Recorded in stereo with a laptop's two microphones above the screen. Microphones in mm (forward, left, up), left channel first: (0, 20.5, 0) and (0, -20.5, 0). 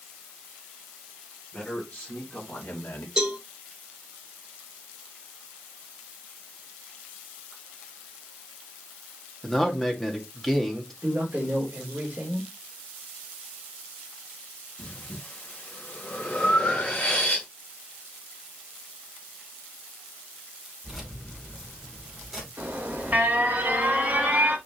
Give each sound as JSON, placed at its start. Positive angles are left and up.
{"t": 1.5, "sound": "a man speaking", "side_deg": 40, "distance_m": 4.0}
{"t": 3.2, "sound": "a cowbell", "side_deg": -15, "distance_m": 3.5}
{"t": 9.4, "sound": "a man speaking", "side_deg": 10, "distance_m": 1.8}
{"t": 11.0, "sound": "a man speaking", "side_deg": -35, "distance_m": 3.0}
{"t": 14.8, "sound": "breathing", "side_deg": 45, "distance_m": 2.0}
{"t": 20.8, "sound": "keys jangling", "side_deg": 5, "distance_m": 3.5}
{"t": 22.6, "sound": "an alarm", "side_deg": -35, "distance_m": 3.5}